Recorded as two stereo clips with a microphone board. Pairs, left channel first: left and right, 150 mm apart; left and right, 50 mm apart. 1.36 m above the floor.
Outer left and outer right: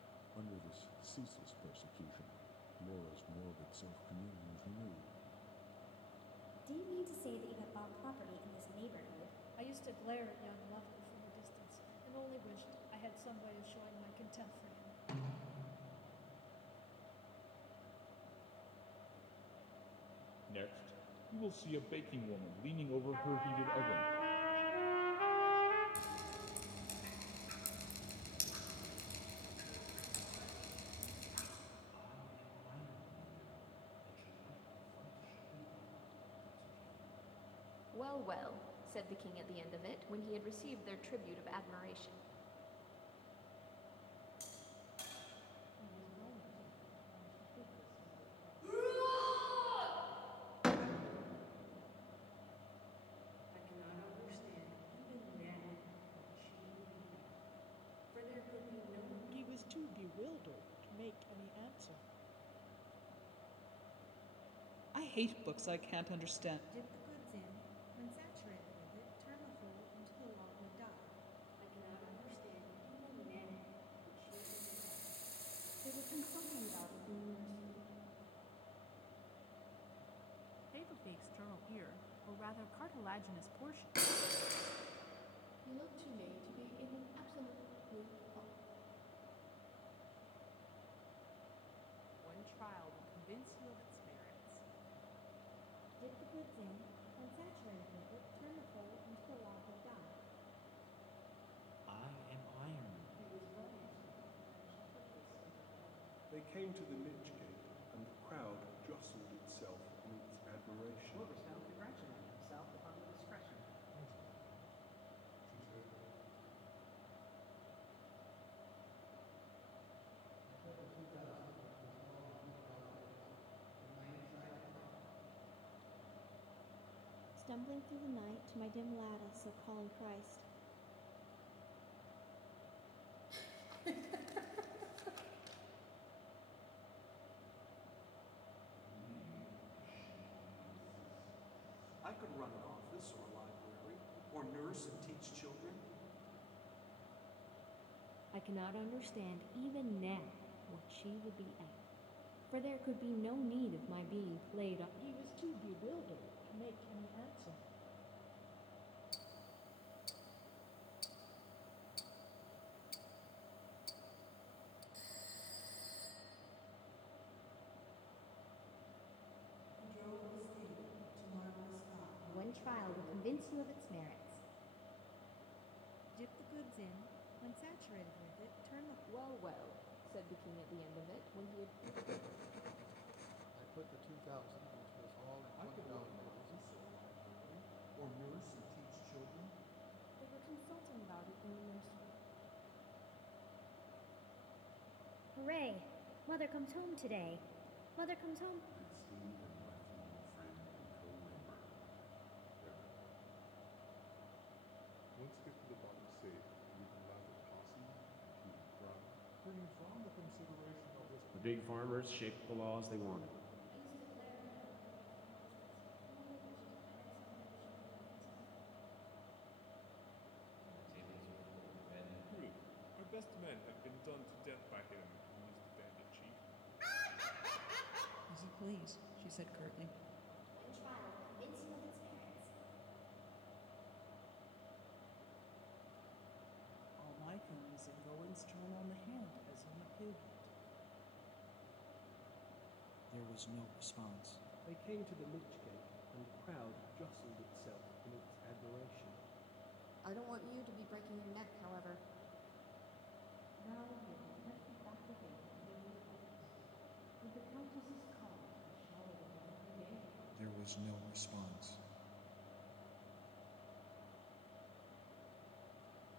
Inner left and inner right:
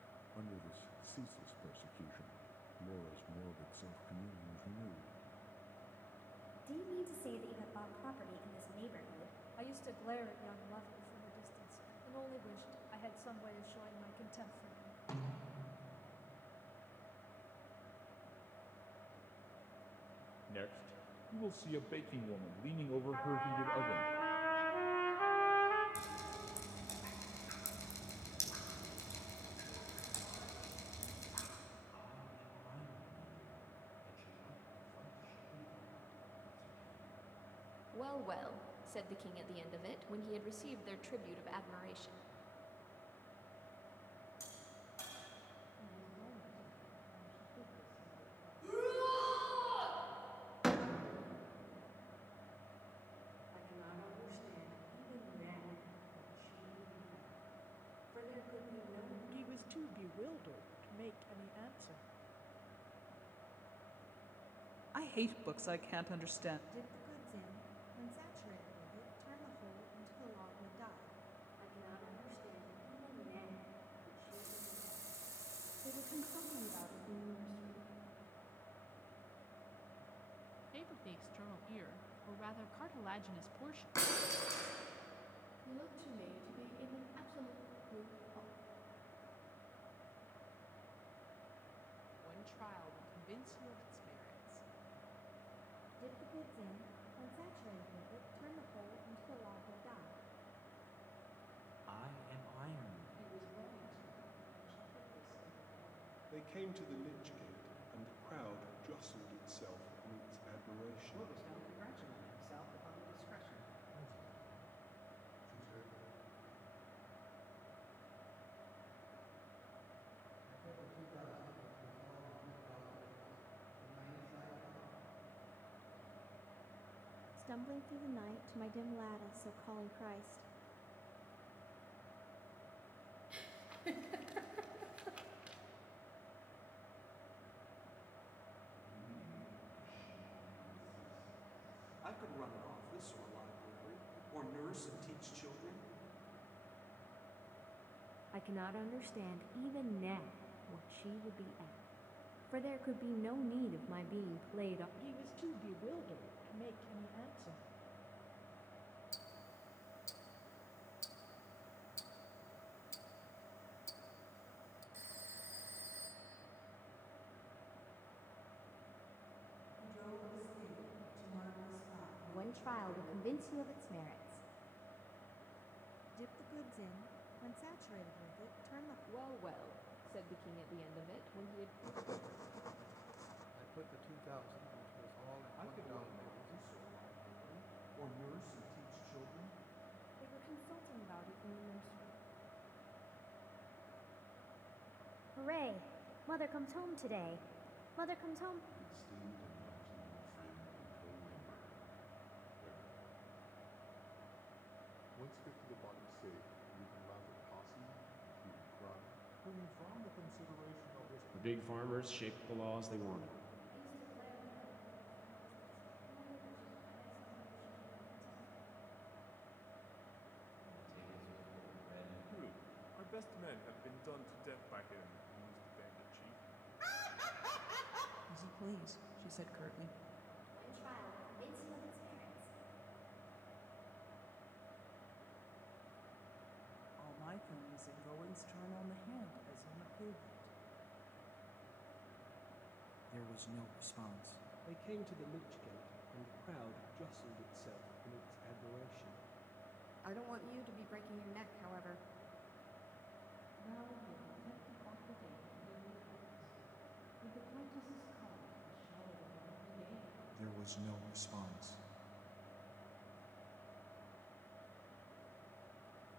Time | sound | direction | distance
0.3 | a man speaking | 35° left (ahead or behind) | 0.6 m
6.7 | a woman speaking | 35° left (ahead or behind) | 1.9 m
9.6 | a woman speaking | 50° left (ahead or behind) | 1.3 m
15.1 | a snare drum | 85° left | 3.5 m
20.5 | a man speaking | 45° left (ahead or behind) | 0.6 m
23.1 | a trumpet | 50° left (ahead or behind) | 3 m
25.9 | dripping | 70° left (ahead or behind) | 3.5 m
31.9 | a man speaking | 85° left | 6.5 m
37.9 | a woman speaking | 5° left (ahead or behind) | 1.4 m
44.4 | a crack | 80° left | 9 m
45.8 | a woman speaking | 30° left (ahead or behind) | 2 m
48.6 | a shout | 5° left (ahead or behind) | 9.5 m
50.6 | a door slam | 5° right (ahead or behind) | 1.7 m
53.5 | a woman speaking | 75° right (ahead or behind) | 4.5 m
59.3 | a woman speaking | 40° right (ahead or behind) | 0.6 m
64.9 | a woman speaking | 45° right (ahead or behind) | 0.6 m
66.7 | a woman speaking | 65° right (ahead or behind) | 1.8 m
71.6 | a woman speaking | 60° right (ahead or behind) | 4 m
74.1 | a running tap | 75° right (ahead or behind) | 1.8 m
75.8 | a woman speaking | 30° right (ahead or behind) | 2.5 m
80.7 | a woman speaking | 15° left (ahead or behind) | 0.7 m
84.0 | breaking glass | 70° left (ahead or behind) | 6.5 m
85.7 | a woman speaking | 50° right (ahead or behind) | 2.5 m
92.2 | a woman speaking | 10° left (ahead or behind) | 1.2 m
96.0 | a woman speaking | 45° right (ahead or behind) | 1.1 m
101.9 | a man speaking | 50° right (ahead or behind) | 1.3 m
103.2 | a woman speaking | 10° right (ahead or behind) | 3.5 m
106.3 | a man speaking | 15° right (ahead or behind) | 1.9 m
111.1 | a man speaking | 5° right (ahead or behind) | 2.5 m
113.9 | a man speaking | 60° right (ahead or behind) | 5 m
120.4 | a man speaking | 70° right (ahead or behind) | 8 m
127.4 | a woman speaking | 40° right (ahead or behind) | 0.5 m
133.3 | a giggle | 25° right (ahead or behind) | 2.0 m
138.8 | a man speaking | 50° left (ahead or behind) | 7.5 m
142.0 | a man speaking | 5° left (ahead or behind) | 3 m
148.3 | a woman speaking | 40° right (ahead or behind) | 0.6 m
155.0 | a woman speaking | 30° left (ahead or behind) | 0.9 m
159.1 | ticking | 75° left (ahead or behind) | 0.9 m
164.9 | a phone ringing | 55° right (ahead or behind) | 2 m
169.8 | a woman speaking | 65° left (ahead or behind) | 9.5 m
172.3 | a woman speaking | 50° left (ahead or behind) | 0.6 m
176.1 | a woman speaking | 55° left (ahead or behind) | 0.7 m
179.1 | a woman speaking | 25° left (ahead or behind) | 0.8 m
181.8 | writing | 80° left | 0.6 m
183.6 | a man speaking | 30° right (ahead or behind) | 1.3 m
185.6 | a man speaking | 55° right (ahead or behind) | 1.4 m
190.2 | a woman speaking | 25° left (ahead or behind) | 1.4 m
195.4 | a woman speaking | 55° right (ahead or behind) | 0.6 m
198.7 | a man speaking | 15° left (ahead or behind) | 3.5 m
205.2 | a man speaking | 85° left | 0.9 m
209.4 | a man speaking | 65° right (ahead or behind) | 1.3 m
211.3 | a man speaking | 10° right (ahead or behind) | 0.9 m
213.7 | a woman speaking | 55° right (ahead or behind) | 9.5 m
220.7 | a man speaking | 90° right | 8 m
222.3 | a man speaking | 55° left (ahead or behind) | 1.2 m
226.8 | laughter | 80° left | 1.3 m
228.3 | a woman speaking | 60° right (ahead or behind) | 1.1 m
230.5 | a woman speaking | 45° right (ahead or behind) | 5.5 m
237.0 | a woman speaking | 45° left (ahead or behind) | 1.0 m
243.1 | a man speaking | 40° left (ahead or behind) | 0.6 m
244.7 | a man speaking | 10° left (ahead or behind) | 0.9 m
250.0 | a woman speaking | 30° right (ahead or behind) | 1.1 m
253.6 | a woman speaking | 5° right (ahead or behind) | 3 m
260.4 | a man speaking | 75° right (ahead or behind) | 1.3 m